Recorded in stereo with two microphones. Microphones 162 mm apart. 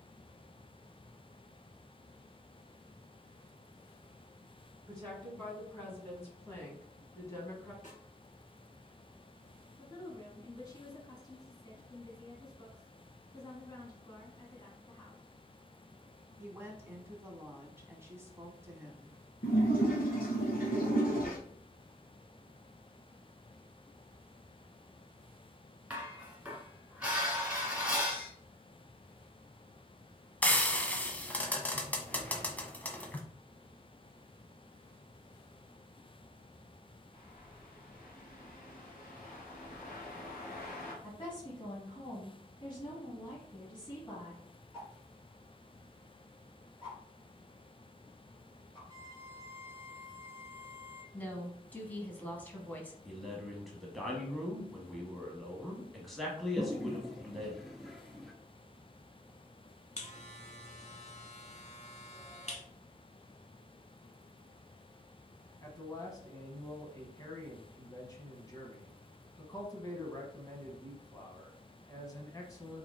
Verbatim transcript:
Protected by the president's plank, the Democrat... The little room in which he was accustomed to sit when busy at his books was on the ground floor at the back of the house. He went into the lodge and she spoke to him. Best be going home. There's no more life here to see by. No, Duty has lost her voice. He led her into the dining room when we were alone, exactly as he would have led. At the last annual Apiarian convention in Germany, the cultivator recommended wheat flour as an excellent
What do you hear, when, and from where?
4.9 s a woman speaking: 10° left (ahead or behind), 1.7 m; by 7.7 s 20° left (ahead or behind), 1.7 m
7.8 s a snare drum: 50° left (ahead or behind), 1.8 m
9.8 s a woman speaking: 25° left (ahead or behind), 1.6 m
16.4 s a woman speaking: 15° right (ahead or behind), 1.1 m
19.4 s a splash: 65° left (ahead or behind), 1.6 m
25.9 s dishes clattering: 5° right (ahead or behind), 1.5 m
30.4 s frying: 10° left (ahead or behind), 0.8 m
37.1 s a bird: 60° left (ahead or behind), 2 m
41.0 s a woman speaking: 30° left (ahead or behind), 1.7 m
44.7 s a whoosh: 30° left (ahead or behind), 2.5 m
48.9 s a violin: 20° right (ahead or behind), 1.1 m
51.1 s a woman speaking: 10° left (ahead or behind), 1.1 m
53.0 s a man speaking: centre (ahead or behind), 1.0 m
56.6 s a toilet flushing: centre (ahead or behind), 0.7 m
60.0 s a buzzer: 45° left (ahead or behind), 0.8 m
65.6 s a man speaking: 20° left (ahead or behind), 1.0 m